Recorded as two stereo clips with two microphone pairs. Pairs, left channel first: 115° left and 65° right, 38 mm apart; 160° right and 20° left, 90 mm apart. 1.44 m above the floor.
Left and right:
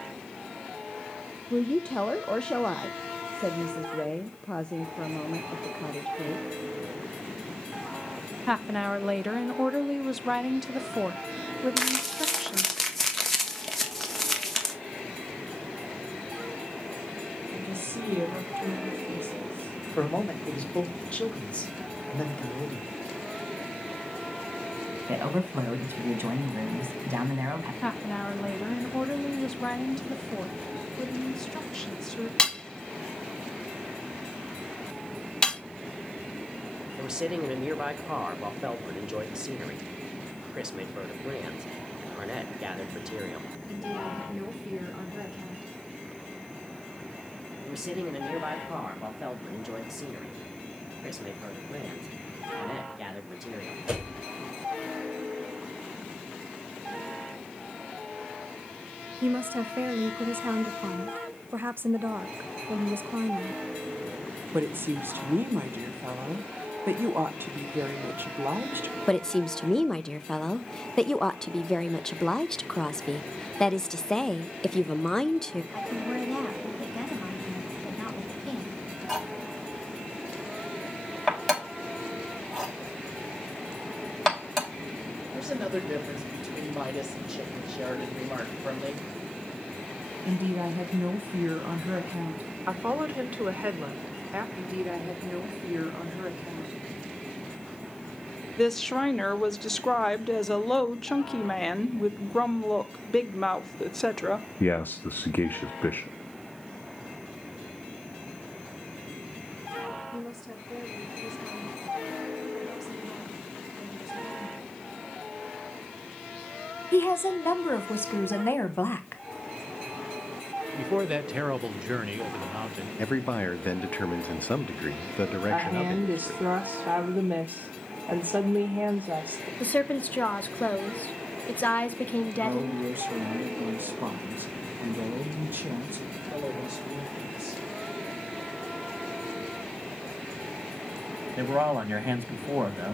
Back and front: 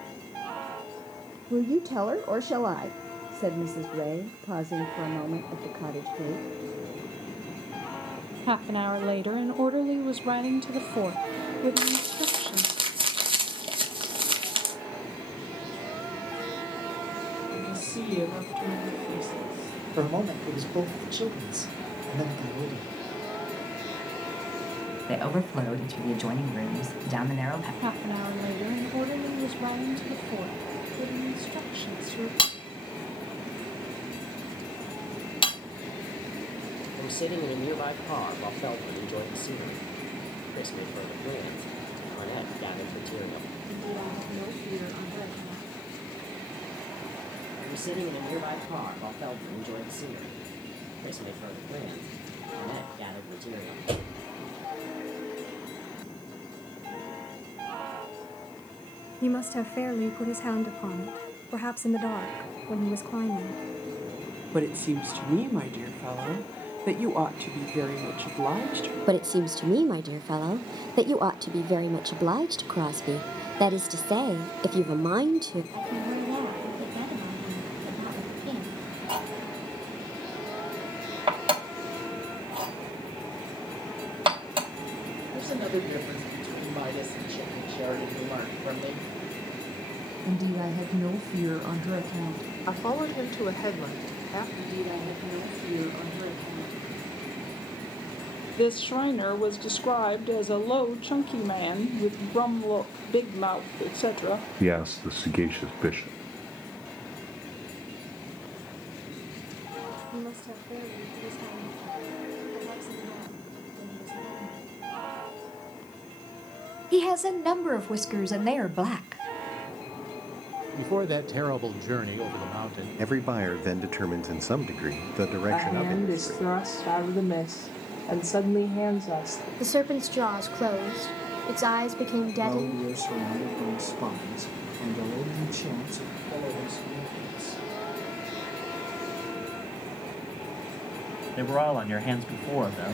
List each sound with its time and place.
1.5 s a woman speaking: 55° left, 0.5 m
8.5 s a woman speaking: 20° left, 0.8 m
11.8 s crumpling: 35° left, 1.5 m
17.5 s a woman speaking: 50° right, 3.5 m
20.0 s a man speaking: 60° left, 2 m
25.1 s a man speaking: 65° right, 2 m
27.8 s a woman speaking: 40° left, 1.6 m
32.4 s hammering: 170° right, 1.1 m
37.0 s a man speaking: 135° right, 1.3 m
43.7 s a woman speaking: 25° left, 5 m
47.6 s a man speaking: 20° left, 2.5 m
53.9 s a door slam: 10° left, 5 m
59.2 s a woman speaking: 90° right, 0.8 m
64.5 s a woman speaking: 45° right, 1.3 m
69.1 s a woman speaking: 40° left, 0.5 m
75.7 s a woman speaking: 25° left, 2 m
79.1 s cutlery clinking: 35° left, 5.5 m
85.3 s a woman speaking: 15° left, 3.5 m
90.2 s a woman speaking: 25° right, 1.7 m
92.7 s a woman speaking: 110° right, 1.2 m
94.5 s a woman speaking: 5° right, 3 m
98.6 s a woman speaking: 165° right, 0.8 m
104.6 s a man speaking: 90° left, 0.5 m
110.1 s a woman speaking: 30° left, 4.5 m
116.9 s a woman speaking: 105° left, 1.1 m
120.8 s a man speaking: 5° right, 0.6 m
123.0 s a man speaking: 75° left, 0.6 m
125.5 s a woman speaking: 95° right, 1.2 m
129.6 s a woman speaking: 70° left, 1.1 m
132.4 s a man speaking: 35° right, 2 m
136.1 s a man speaking: straight ahead, 4.5 m
141.4 s a man speaking: 80° right, 1.7 m